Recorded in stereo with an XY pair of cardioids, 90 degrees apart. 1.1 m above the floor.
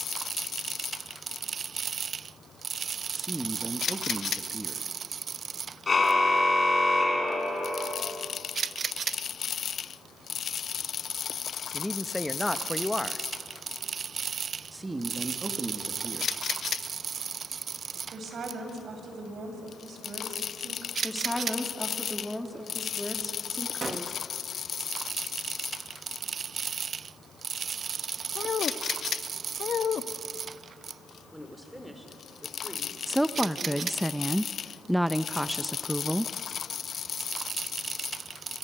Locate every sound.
3.2 s a man speaking: 20° right, 1.6 m
5.9 s a car horn: 30° left, 5.5 m
11.7 s a man speaking: 5° left, 0.9 m
14.7 s a man speaking: 25° right, 2.5 m
18.1 s a woman speaking: 60° right, 6 m
21.0 s a woman speaking: straight ahead, 3 m
23.8 s a gunshot: 45° right, 1.8 m
28.4 s a woman speaking: 55° left, 1.1 m
31.3 s a woman speaking: 5° right, 4.5 m
33.1 s a woman speaking: 5° right, 0.6 m